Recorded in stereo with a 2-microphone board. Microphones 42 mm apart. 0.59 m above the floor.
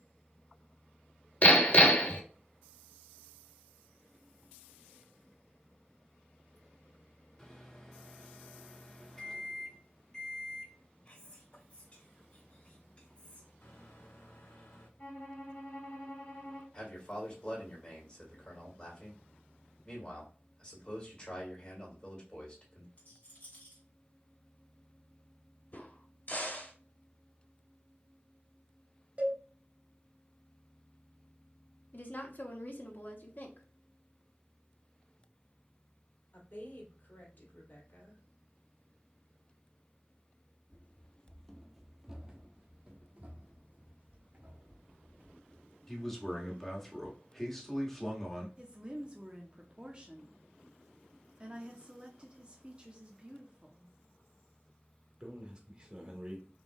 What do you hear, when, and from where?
1.4 s hammering: 35° left (ahead or behind), 0.9 m
7.4 s a microwave: 15° left (ahead or behind), 1.1 m
11.1 s whispering: 30° left (ahead or behind), 1.9 m
13.6 s a microwave: 75° left (ahead or behind), 2.5 m
15.0 s a violin: 30° left (ahead or behind), 3 m
16.7 s a man speaking: 25° left (ahead or behind), 2.5 m
23.0 s a rattle: 50° left (ahead or behind), 2 m
25.7 s a crack: 40° left (ahead or behind), 0.9 m
29.2 s a cowbell: 40° right (ahead or behind), 1.4 m
31.9 s a woman speaking: 45° left (ahead or behind), 0.9 m
36.3 s a woman speaking: 50° left (ahead or behind), 1.7 m
40.7 s running footsteps: 40° left (ahead or behind), 0.8 m; by 45.7 s 55° right (ahead or behind), 2.5 m
45.9 s a man speaking: 5° left (ahead or behind), 1.2 m
48.6 s a woman speaking: 25° right (ahead or behind), 0.7 m
55.2 s a man speaking: 25° right (ahead or behind), 1.4 m